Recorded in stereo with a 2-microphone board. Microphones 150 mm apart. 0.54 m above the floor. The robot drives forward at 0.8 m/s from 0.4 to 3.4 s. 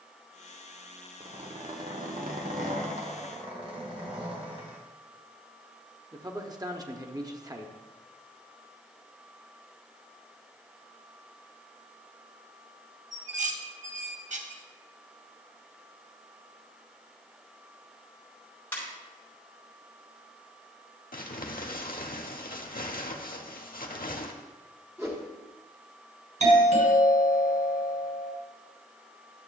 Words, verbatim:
The public astonishment had reached its height.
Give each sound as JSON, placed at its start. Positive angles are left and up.
{"t": 1.2, "sound": "a zipper", "side_deg": -45, "distance_m": 1.3}
{"t": 6.1, "sound": "a man speaking", "side_deg": -25, "distance_m": 0.7}
{"t": 13.1, "sound": "dishes clattering", "side_deg": -55, "distance_m": 0.9}
{"t": 18.7, "sound": "a ringtone", "side_deg": 15, "distance_m": 4.0}
{"t": 21.1, "sound": "crumpling", "side_deg": 70, "distance_m": 0.8}
{"t": 25.0, "sound": "a whoosh", "side_deg": -20, "distance_m": 1.1}
{"t": 26.4, "sound": "a doorbell", "side_deg": -60, "distance_m": 3.5}